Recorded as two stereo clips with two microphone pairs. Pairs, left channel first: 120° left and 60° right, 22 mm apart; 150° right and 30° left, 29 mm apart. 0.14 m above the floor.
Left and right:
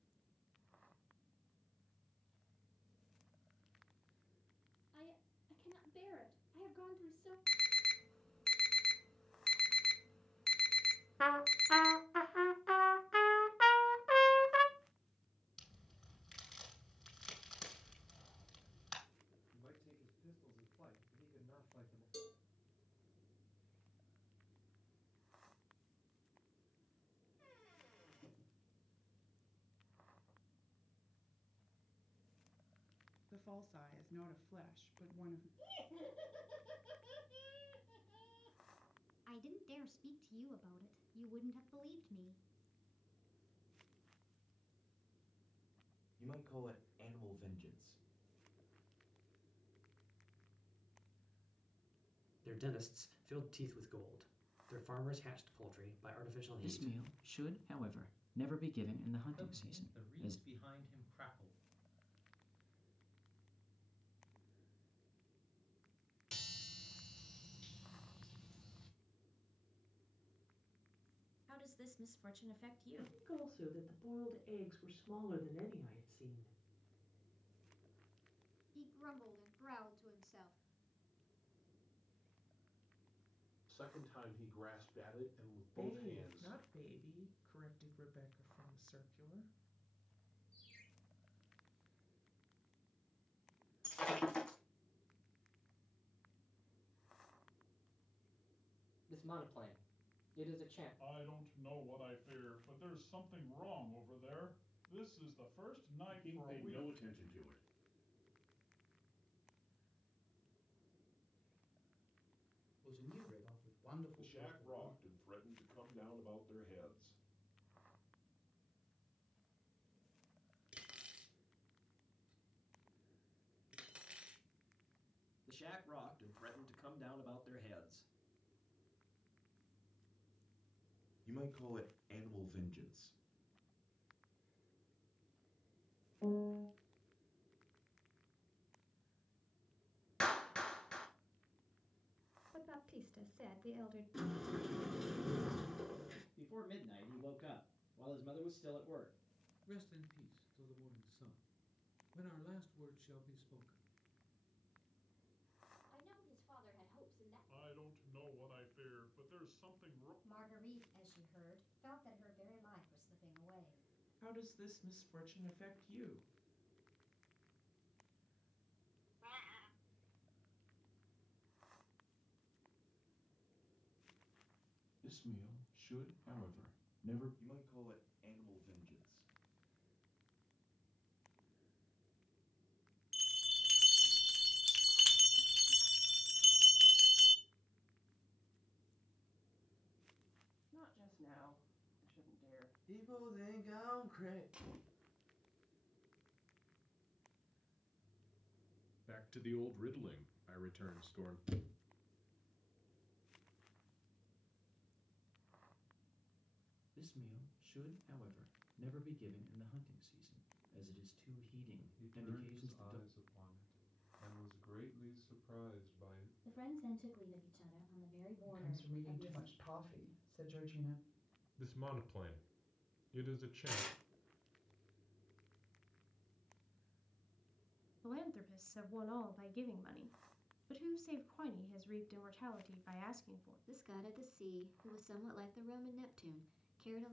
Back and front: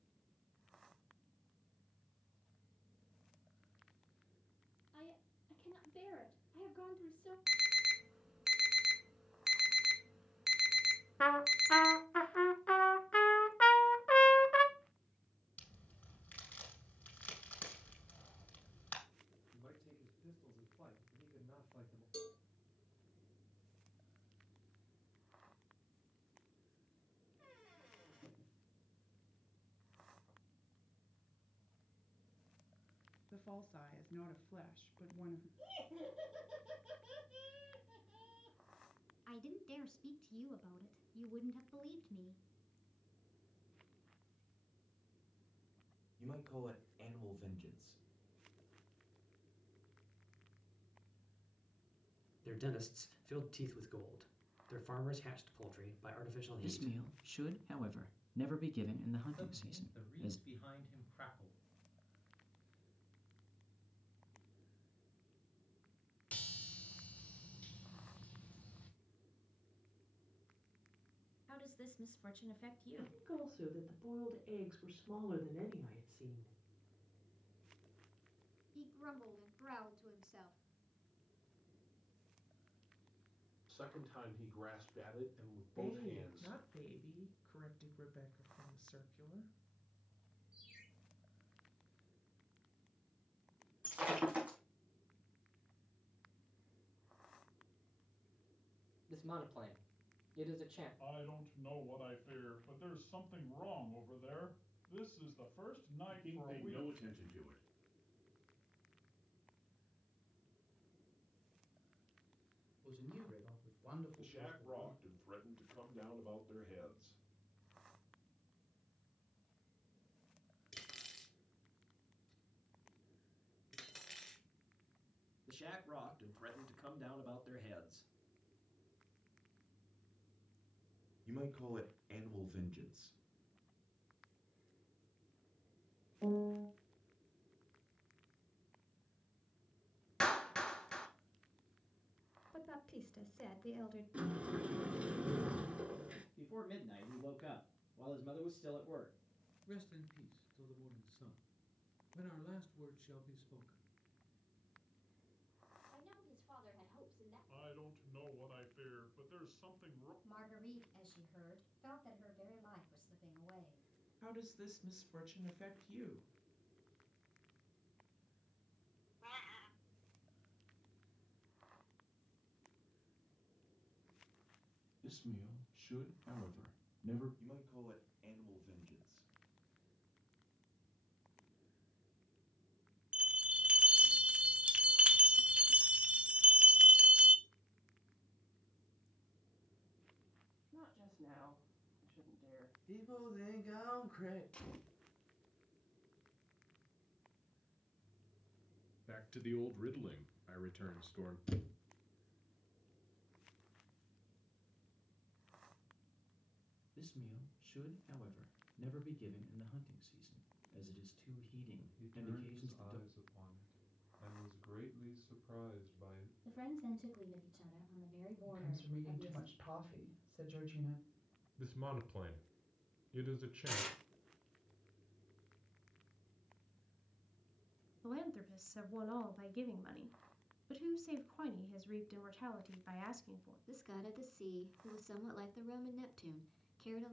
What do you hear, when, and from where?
4.9 s a woman speaking: 165° left, 3 m
7.5 s an alarm: 85° left, 0.8 m
11.2 s a trumpet: 165° right, 0.8 m
15.6 s a crack: 165° right, 4 m
19.5 s a man speaking: 125° left, 4 m
22.1 s a cowbell: 175° left, 2 m
27.4 s a squeak: 95° left, 5 m
33.3 s a woman speaking: 170° right, 1.8 m
35.6 s laughter: 100° left, 4.5 m
39.3 s a woman speaking: straight behind, 1.1 m
46.2 s a man speaking: 115° left, 4.5 m
52.5 s a man speaking: 110° right, 1.8 m
56.6 s a man speaking: 115° left, 1.1 m
59.4 s a man speaking: 130° right, 2.5 m
66.3 s a chime: straight behind, 1.1 m
71.5 s a woman speaking: 155° right, 1.6 m
73.0 s a woman speaking: 85° left, 3 m
78.8 s a woman speaking: 40° left, 1.2 m
83.7 s a man speaking: 115° left, 5 m
85.8 s a woman speaking: 160° left, 2.5 m
90.5 s a ringtone: 90° left, 4 m
93.8 s breaking glass: 70° left, 4.5 m
99.1 s a man speaking: 100° left, 4.5 m
101.0 s a man speaking: 175° left, 3.5 m
106.1 s a man speaking: 95° left, 4 m
112.8 s a man speaking: 75° left, 3 m
114.2 s a man speaking: 95° left, 4 m
120.7 s cutlery clinking: 65° right, 1.2 m
125.5 s a man speaking: 90° left, 2.0 m
131.3 s a man speaking: 80° left, 1.8 m
136.2 s a piano: 135° left, 4 m
140.2 s a clap: 155° left, 1.6 m
142.5 s a woman speaking: 85° right, 1.7 m
144.1 s a sliding door: 15° left, 0.8 m
146.4 s a man speaking: 145° left, 2.5 m
149.7 s a man speaking: 165° left, 2 m
155.9 s a woman speaking: 90° left, 5 m
157.5 s a man speaking: 20° right, 1.3 m
160.2 s a woman speaking: 140° left, 4 m
164.2 s a woman speaking: 110° left, 2.5 m
169.2 s a cat meowing: 70° right, 0.9 m
175.0 s a man speaking: 120° left, 4.5 m
177.4 s a man speaking: 100° left, 4 m
183.1 s a bell: 25° left, 0.6 m
190.7 s a woman speaking: 105° left, 5.5 m
192.9 s singing: 165° left, 2.0 m
194.5 s a gunshot: 105° right, 1.5 m
199.1 s a man speaking: 160° left, 1.9 m
201.5 s a thud: 95° right, 0.6 m
207.0 s a man speaking: 115° right, 1.8 m
212.0 s a man speaking: 80° left, 4 m
216.4 s a woman speaking: 95° left, 4 m
218.4 s a woman speaking: 80° left, 5.5 m
221.6 s a man speaking: 25° left, 1.2 m
223.7 s tearing paper: 140° left, 3.5 m
228.0 s a woman speaking: 105° left, 1.1 m
233.7 s a woman speaking: 70° right, 1.2 m